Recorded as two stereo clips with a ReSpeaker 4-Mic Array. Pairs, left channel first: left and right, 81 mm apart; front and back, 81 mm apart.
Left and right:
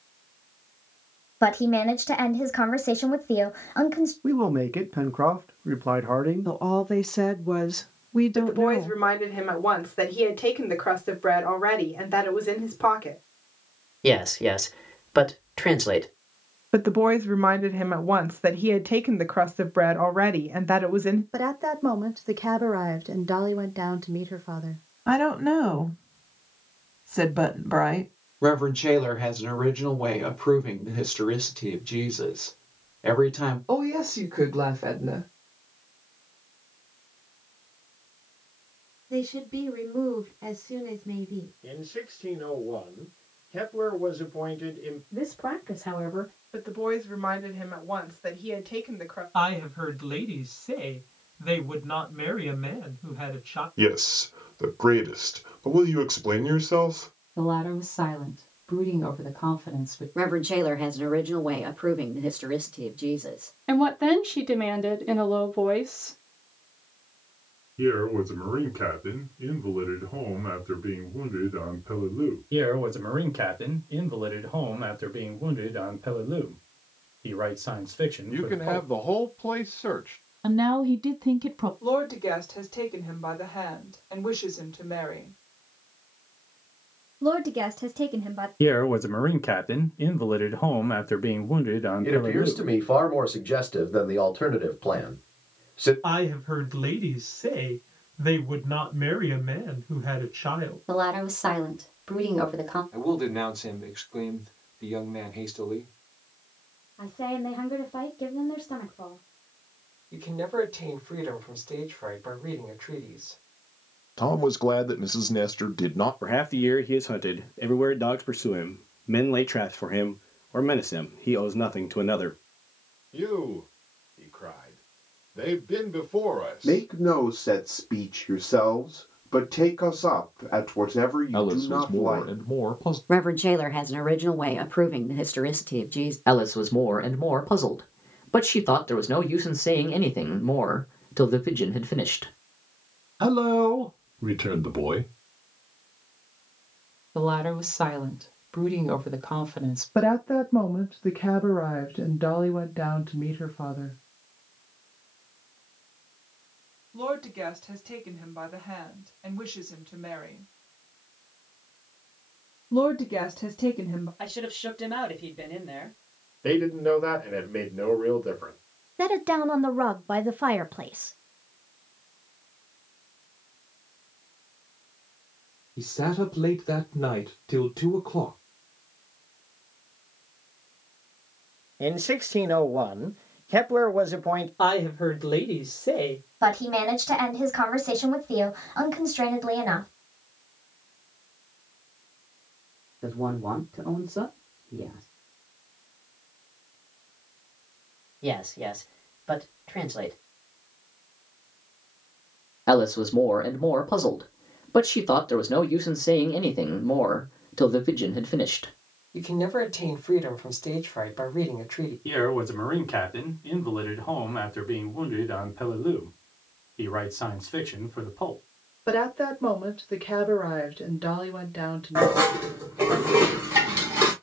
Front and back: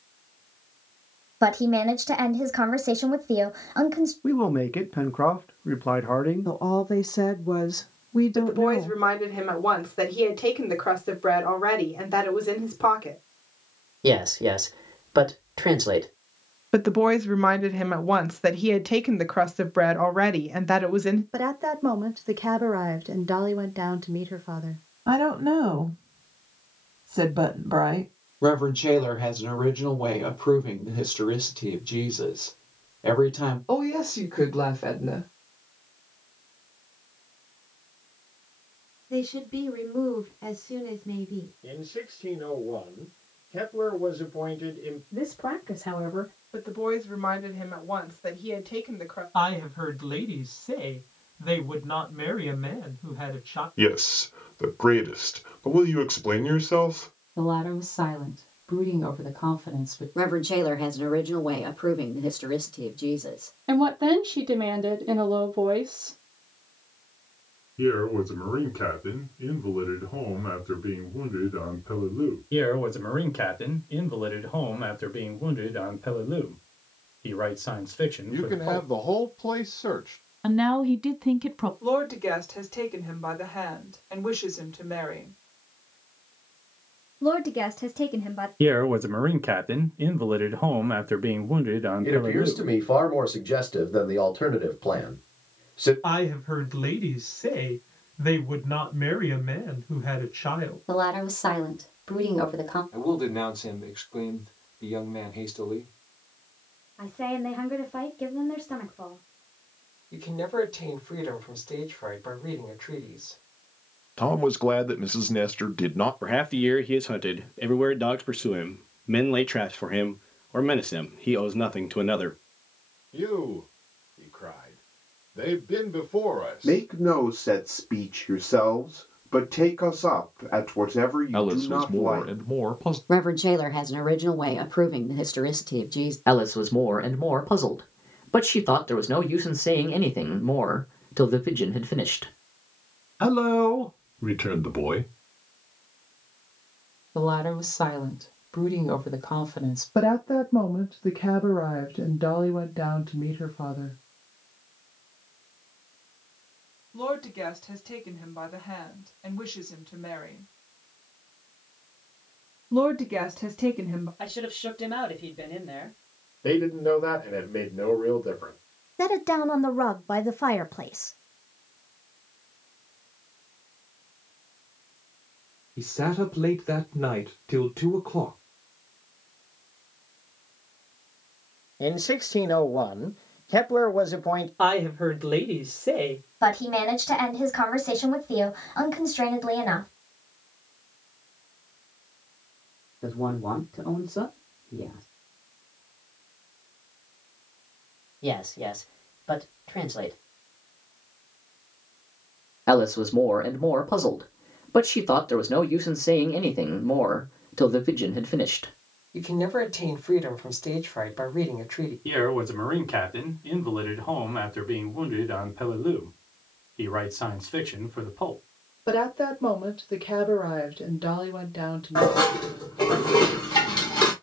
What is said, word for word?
But he managed to end his conversation with Theo unconcerned. "We will make it, Pencroft," replied Harding. All they said was, "We don't know." The boys reminded him at once that he had taken the crust of bread already and that it was in his pocket. Yes, yes, but translate. But the boys reminded him at once that he had taken the crust of bread already and that it was in... But at that moment the cab arrived and Dolly went down to meet her father. "I don't know," said Button Bright. Reverend Shaler has an original way of proving the historicity of Jesus. Every time... "Oh yes, you could," laughed Edna. "They should be removed as soon as may be." In sixteen oh one, Kepler was appointed in this practice, however, but the boys reminded him at once that he had taken the crust. "I have heard ladies say they would not marry a man who had a child." "Yes, the greatest. But will you explain yourself?" The latter was silent, brooding over the confidence with... Reverend Shaler has an original way of proving the historicity of Jesus. "And what then?" she demanded in a low voice. Here was a Marine captain invalided home after being wounded on Peleliu. Here was a Marine captain invalided home after being wounded on Peleliu. He writes science fiction. You can have the whole place searched. And now he did think it proper. Lord de Guest has taken him by the hand and wishes him to marry. Lord de Guest has taken him by... Here was a Marine captain invalided home after being wounded on Peleliu. It appears to me far more suggestive than the alternative plan. So, I have heard ladies say they would not marry a man who had a child. The latter was silent, brooding over the con... I will denounce him, exclaimed the young man hastily. I say, and they hunger to fight, give them their stomach full. You can never attain freedom from stage fright by reading a treatise. Tom was glad that Missus Nestor did not... For half the year he is hunted. Everywhere dogs pursue him. Men lay traps for him, or menace him. He owes nothing to another. You, he cried. They've been before us. Make no set speech yourselves, but take us up at whatever you Ellis do not was more like. And more puzzled. Reverend Shaler has an original way of proving the historicity of Jesus. Ellis was more and more puzzled, but she thought there was no use in saying anything more till the pigeon had finished. "Hello," returned the boy. The latter was silent, brooding over the confidence. But at that moment the cab arrived, and Dolly went down to meet her father. Lord de Guest has taken him by the hand and wishes him to marry. Lord de Guest has taken him by... I should have shooked him out if he'd been in there. They didn't know that, and it made no real difference. Set it down on the rug by the fireplace. He sat up late that night till two o'clock. In sixteen oh one, Kepler was appointed... I have heard ladies say... But he managed to end his conversation with Theo unconstrainedly enough. Does one want to own some? He asked. Yes, yes, but translate. Alice was more and more puzzled, but she thought there was no use in saying anything more till the pigeon had finished. You can never attain freedom from stage fright by reading a treatise. Here was a Marine captain invalided home after being wounded on Peleliu. He writes science fiction for the pulp. But at that moment the cab arrived, and Dolly went down to meet him.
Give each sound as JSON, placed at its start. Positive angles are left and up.
{"t": 1.4, "sound": "a woman speaking", "azimuth_deg": 140, "distance_m": 1.1}
{"t": 4.2, "sound": "a man speaking", "azimuth_deg": -50, "distance_m": 0.6}
{"t": 6.5, "sound": "a woman speaking", "azimuth_deg": 5, "distance_m": 0.6}
{"t": 8.3, "sound": "a woman speaking", "azimuth_deg": 25, "distance_m": 2.5}
{"t": 14.0, "sound": "a man speaking", "azimuth_deg": 180, "distance_m": 1.1}
{"t": 16.7, "sound": "a woman speaking", "azimuth_deg": -95, "distance_m": 0.6}
{"t": 21.3, "sound": "a woman speaking", "azimuth_deg": -130, "distance_m": 0.8}
{"t": 25.1, "sound": "a woman speaking", "azimuth_deg": -175, "distance_m": 1.2}
{"t": 28.4, "sound": "a woman speaking", "azimuth_deg": 10, "distance_m": 2.5}
{"t": 33.7, "sound": "a woman speaking", "azimuth_deg": -40, "distance_m": 1.7}
{"t": 39.1, "sound": "a woman speaking", "azimuth_deg": -45, "distance_m": 3.5}
{"t": 41.6, "sound": "a man speaking", "azimuth_deg": 10, "distance_m": 3.0}
{"t": 45.1, "sound": "a woman speaking", "azimuth_deg": 10, "distance_m": 2.5}
{"t": 46.5, "sound": "a woman speaking", "azimuth_deg": -5, "distance_m": 4.5}
{"t": 49.3, "sound": "a woman speaking", "azimuth_deg": 0, "distance_m": 5.0}
{"t": 53.8, "sound": "a man speaking", "azimuth_deg": -60, "distance_m": 1.3}
{"t": 57.4, "sound": "a woman speaking", "azimuth_deg": 30, "distance_m": 2.5}
{"t": 60.1, "sound": "a woman speaking", "azimuth_deg": -15, "distance_m": 1.4}
{"t": 63.7, "sound": "a woman speaking", "azimuth_deg": -170, "distance_m": 0.8}
{"t": 67.8, "sound": "a man speaking", "azimuth_deg": -45, "distance_m": 3.5}
{"t": 72.5, "sound": "a man speaking", "azimuth_deg": -45, "distance_m": 1.9}
{"t": 78.3, "sound": "a man speaking", "azimuth_deg": 30, "distance_m": 0.9}
{"t": 80.4, "sound": "a woman speaking", "azimuth_deg": -100, "distance_m": 1.0}
{"t": 81.8, "sound": "a woman speaking", "azimuth_deg": 55, "distance_m": 2.5}
{"t": 87.2, "sound": "a woman speaking", "azimuth_deg": -45, "distance_m": 0.8}
{"t": 88.6, "sound": "a man speaking", "azimuth_deg": 130, "distance_m": 0.5}
{"t": 92.0, "sound": "a man speaking", "azimuth_deg": 20, "distance_m": 2.5}
{"t": 96.0, "sound": "a woman speaking", "azimuth_deg": -45, "distance_m": 3.0}
{"t": 100.9, "sound": "a woman speaking", "azimuth_deg": -10, "distance_m": 2.5}
{"t": 102.9, "sound": "a man speaking", "azimuth_deg": 0, "distance_m": 4.5}
{"t": 107.0, "sound": "a woman speaking", "azimuth_deg": 75, "distance_m": 1.8}
{"t": 110.1, "sound": "a man speaking", "azimuth_deg": -20, "distance_m": 3.5}
{"t": 114.2, "sound": "a man speaking", "azimuth_deg": 70, "distance_m": 0.7}
{"t": 116.2, "sound": "a man speaking", "azimuth_deg": 75, "distance_m": 0.6}
{"t": 123.1, "sound": "a man speaking", "azimuth_deg": 0, "distance_m": 3.5}
{"t": 126.6, "sound": "a man speaking", "azimuth_deg": 50, "distance_m": 1.6}
{"t": 131.3, "sound": "a man speaking", "azimuth_deg": 85, "distance_m": 0.6}
{"t": 133.1, "sound": "a woman speaking", "azimuth_deg": 25, "distance_m": 0.8}
{"t": 136.3, "sound": "a man speaking", "azimuth_deg": 45, "distance_m": 1.1}
{"t": 143.2, "sound": "a man speaking", "azimuth_deg": -65, "distance_m": 1.6}
{"t": 147.2, "sound": "a woman speaking", "azimuth_deg": -15, "distance_m": 1.3}
{"t": 149.9, "sound": "a woman speaking", "azimuth_deg": 25, "distance_m": 0.9}
{"t": 156.9, "sound": "a woman speaking", "azimuth_deg": -15, "distance_m": 3.0}
{"t": 162.7, "sound": "a woman speaking", "azimuth_deg": 95, "distance_m": 1.4}
{"t": 164.2, "sound": "a man speaking", "azimuth_deg": 0, "distance_m": 4.5}
{"t": 166.4, "sound": "a man speaking", "azimuth_deg": -10, "distance_m": 2.0}
{"t": 169.0, "sound": "a woman speaking", "azimuth_deg": -35, "distance_m": 0.6}
{"t": 175.8, "sound": "a man speaking", "azimuth_deg": 60, "distance_m": 2.0}
{"t": 181.8, "sound": "a man speaking", "azimuth_deg": -35, "distance_m": 0.6}
{"t": 184.6, "sound": "a woman speaking", "azimuth_deg": 80, "distance_m": 1.4}
{"t": 186.4, "sound": "a woman speaking", "azimuth_deg": -40, "distance_m": 3.5}
{"t": 193.0, "sound": "a man speaking", "azimuth_deg": -25, "distance_m": 2.5}
{"t": 198.2, "sound": "a man speaking", "azimuth_deg": -10, "distance_m": 3.5}
{"t": 202.7, "sound": "a man speaking", "azimuth_deg": 50, "distance_m": 1.5}
{"t": 209.1, "sound": "a man speaking", "azimuth_deg": 45, "distance_m": 2.5}
{"t": 212.1, "sound": "a man speaking", "azimuth_deg": 35, "distance_m": 3.0}
{"t": 218.9, "sound": "a woman speaking", "azimuth_deg": 20, "distance_m": 3.5}
{"t": 221.9, "sound": "dishes clattering", "azimuth_deg": -30, "distance_m": 3.0}